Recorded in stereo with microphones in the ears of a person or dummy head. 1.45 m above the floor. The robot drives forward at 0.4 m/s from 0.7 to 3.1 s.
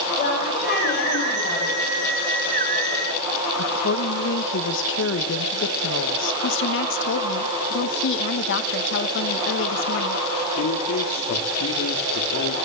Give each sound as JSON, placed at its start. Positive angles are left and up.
{"t": 0.2, "sound": "a woman speaking", "side_deg": 50, "distance_m": 5.5}
{"t": 3.6, "sound": "a woman speaking", "side_deg": 70, "distance_m": 1.8}
{"t": 6.4, "sound": "a woman speaking", "side_deg": 65, "distance_m": 1.8}
{"t": 10.6, "sound": "a man speaking", "side_deg": 75, "distance_m": 2.5}